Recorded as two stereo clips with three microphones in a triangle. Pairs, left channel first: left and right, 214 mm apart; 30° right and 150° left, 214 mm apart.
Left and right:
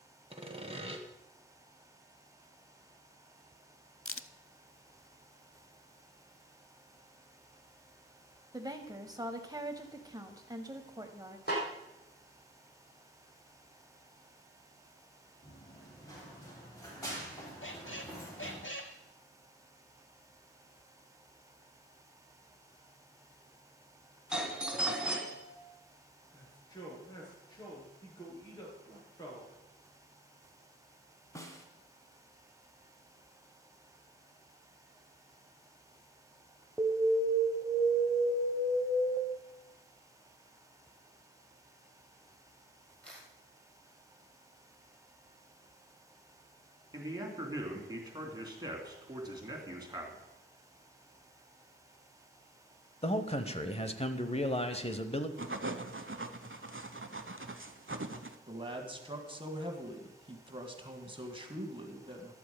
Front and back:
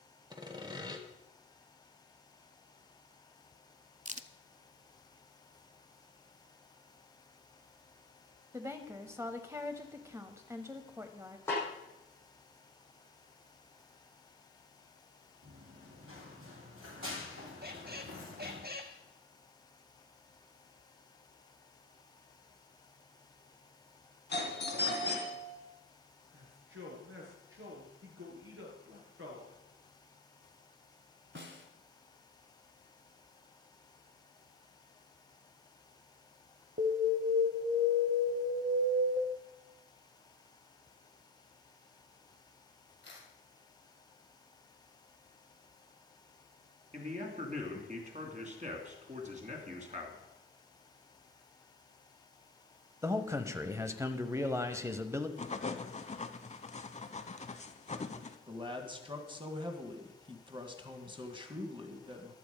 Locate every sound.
0.3 s sawing: 145° right, 1.4 m
4.0 s a crack: 95° left, 0.6 m
8.5 s a woman speaking: 145° right, 1.0 m
11.5 s a snare drum: 50° left, 8 m
15.4 s running footsteps: 160° left, 7 m; by 18.6 s 170° left, 4 m
17.6 s a squeak: 110° left, 1.0 m
24.3 s a doorbell: 5° right, 3 m
26.3 s a man speaking: 160° left, 5 m
31.4 s a snare drum: 165° left, 1.6 m
36.8 s an alarm: straight behind, 1.1 m
43.0 s a camera shutter: 5° left, 4 m
46.9 s a man speaking: 160° right, 3 m
53.0 s a man speaking: 90° left, 1.0 m
55.4 s writing: 85° right, 0.8 m
58.5 s a man speaking: 150° right, 1.9 m